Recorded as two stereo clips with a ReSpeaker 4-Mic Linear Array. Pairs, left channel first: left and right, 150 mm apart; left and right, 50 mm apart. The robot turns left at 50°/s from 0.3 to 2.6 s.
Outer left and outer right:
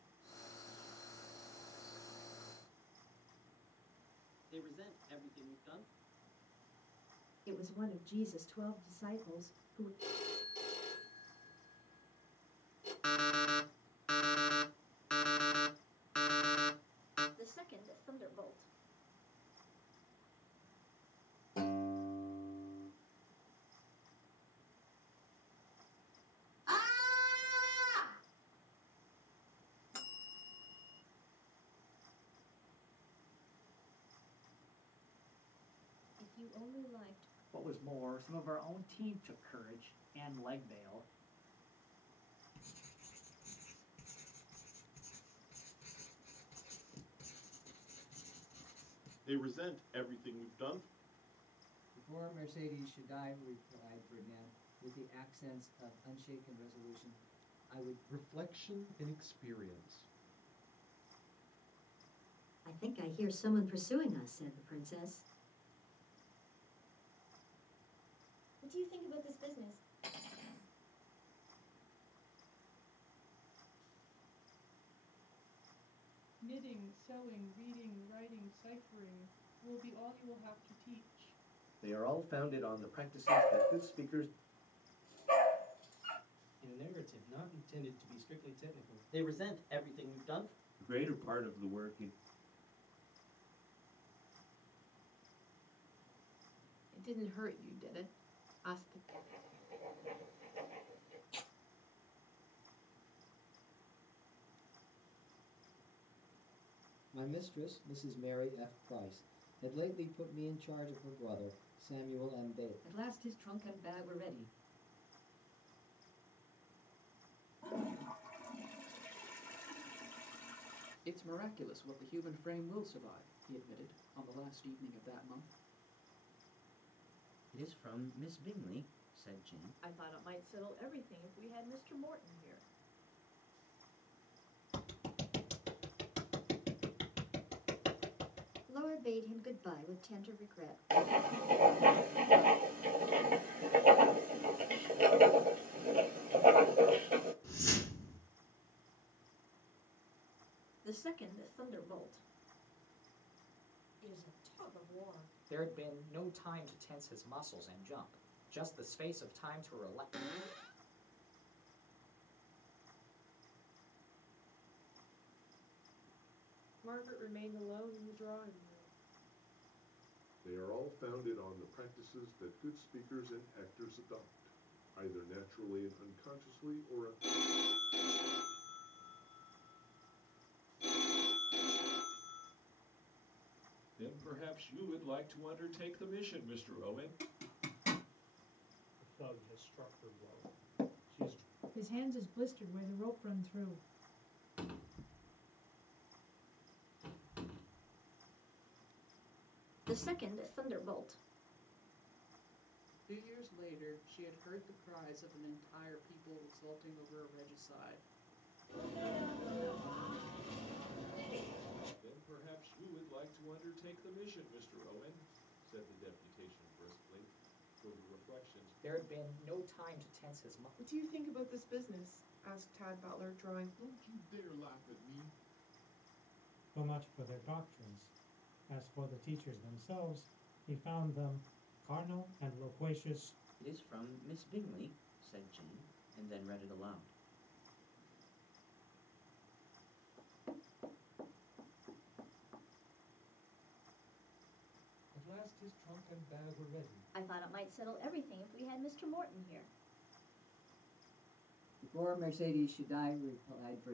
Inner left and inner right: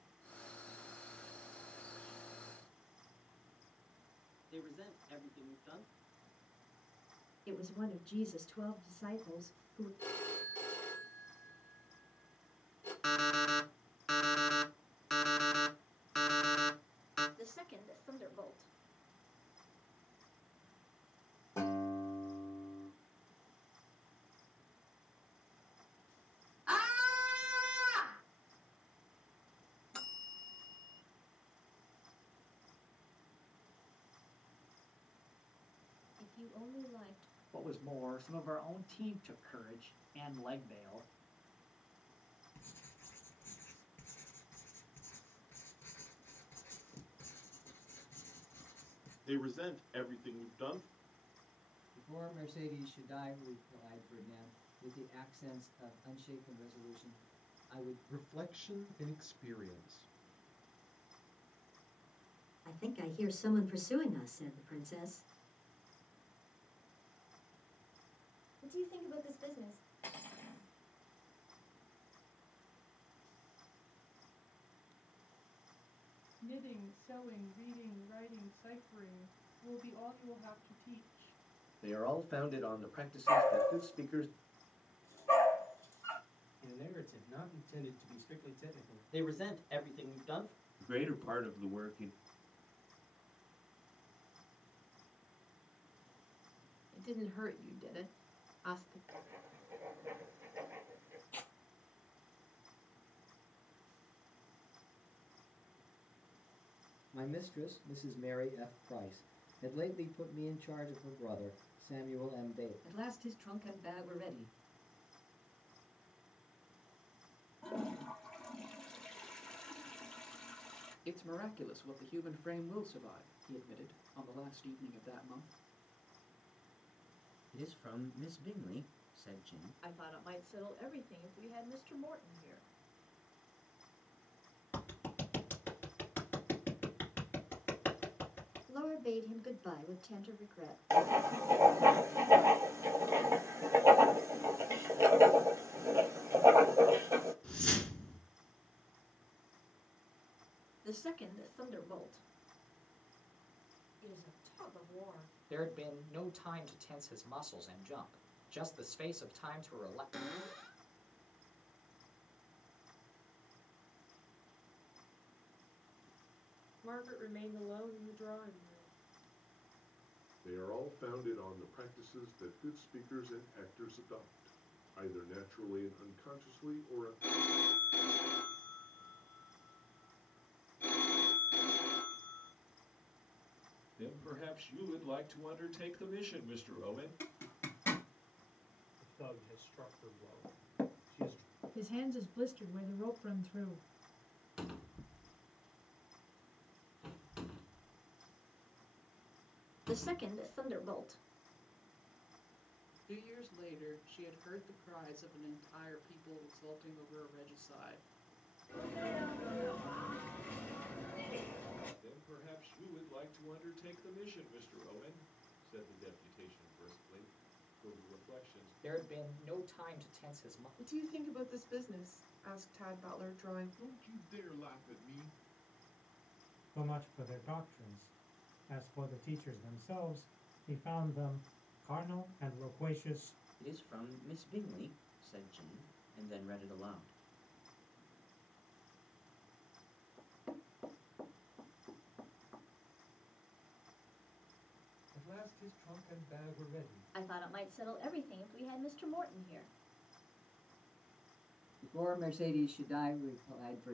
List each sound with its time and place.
4.5 s a man speaking: 5° right (ahead or behind), 1.8 m
7.5 s a woman speaking: 20° left (ahead or behind), 1.2 m
10.0 s a phone ringing: 50° left (ahead or behind), 1.8 m
13.0 s an alarm clock: 5° left (ahead or behind), 0.7 m
17.4 s a woman speaking: 15° left (ahead or behind), 1.5 m
21.6 s a guitar: 75° left (ahead or behind), 1.5 m
26.7 s a scream: 25° right (ahead or behind), 1.3 m
29.9 s a bell: 15° left (ahead or behind), 0.7 m
36.2 s a woman speaking: 5° right (ahead or behind), 1.3 m
37.5 s a man speaking: 15° left (ahead or behind), 1.0 m
42.5 s writing: 50° left (ahead or behind), 0.8 m
49.3 s a man speaking: 5° right (ahead or behind), 1.3 m
52.0 s a man speaking: 5° right (ahead or behind), 1.8 m
58.1 s a man speaking: 10° right (ahead or behind), 1.5 m
62.6 s a woman speaking: 5° left (ahead or behind), 1.6 m
68.6 s a woman speaking: 45° left (ahead or behind), 2 m
70.0 s cutlery clinking: 50° left (ahead or behind), 1.5 m
76.4 s a woman speaking: 50° left (ahead or behind), 2 m
81.8 s a man speaking: 20° left (ahead or behind), 1.2 m
83.3 s a dog barking: 75° left (ahead or behind), 1.4 m
86.6 s a man speaking: 55° left (ahead or behind), 2 m
89.1 s a man speaking: 10° left (ahead or behind), 1.9 m
90.8 s a man speaking: 20° right (ahead or behind), 1.6 m
96.9 s a woman speaking: centre (ahead or behind), 1.2 m
99.1 s writing: 55° right (ahead or behind), 0.5 m
101.3 s tearing paper: 40° left (ahead or behind), 0.7 m
107.1 s a man speaking: 45° left (ahead or behind), 2.5 m
112.8 s a man speaking: 10° right (ahead or behind), 1.7 m
117.6 s a toilet flushing: 15° left (ahead or behind), 0.8 m
121.0 s a woman speaking: 30° left (ahead or behind), 1.3 m
127.5 s a man speaking: 5° right (ahead or behind), 1.2 m
129.8 s a woman speaking: 10° left (ahead or behind), 1.2 m
134.7 s a clap: 50° left (ahead or behind), 1.8 m
138.7 s a woman speaking: 5° right (ahead or behind), 1.1 m
140.9 s writing: 75° right (ahead or behind), 0.6 m
147.4 s a whoosh: 20° left (ahead or behind), 1.0 m
150.8 s a woman speaking: 20° left (ahead or behind), 1.5 m
154.0 s a woman speaking: 40° left (ahead or behind), 2 m
155.5 s a man speaking: 15° right (ahead or behind), 1.0 m
160.1 s a cupboard door: 5° right (ahead or behind), 0.9 m
166.8 s a woman speaking: 25° left (ahead or behind), 1.7 m
170.4 s a man speaking: 20° left (ahead or behind), 1.4 m
177.2 s a phone ringing: 45° left (ahead or behind), 1.1 m
184.0 s a man speaking: 10° right (ahead or behind), 1.7 m
187.2 s a zipper: 55° left (ahead or behind), 1.4 m
189.0 s a man speaking: 40° left (ahead or behind), 2 m
190.4 s knocking: 35° left (ahead or behind), 1.6 m
191.8 s a woman speaking: 20° right (ahead or behind), 1.1 m
194.6 s a cupboard door: 10° right (ahead or behind), 0.7 m
199.9 s a woman speaking: 5° right (ahead or behind), 1.1 m
203.1 s a woman speaking: 25° left (ahead or behind), 1.5 m
208.7 s a sneeze: 40° left (ahead or behind), 2 m
212.0 s a man speaking: 20° left (ahead or behind), 1.8 m
218.8 s a man speaking: 15° right (ahead or behind), 1.7 m
220.8 s a woman speaking: 15° right (ahead or behind), 1.2 m
223.8 s a man speaking: 30° left (ahead or behind), 1.9 m
226.8 s a man speaking: 50° left (ahead or behind), 2.5 m
233.6 s a man speaking: 10° left (ahead or behind), 1.2 m
240.2 s knocking: 15° right (ahead or behind), 1.6 m
245.1 s a man speaking: 45° left (ahead or behind), 2 m
247.1 s a woman speaking: 25° left (ahead or behind), 1.2 m
251.8 s a man speaking: 20° right (ahead or behind), 1.6 m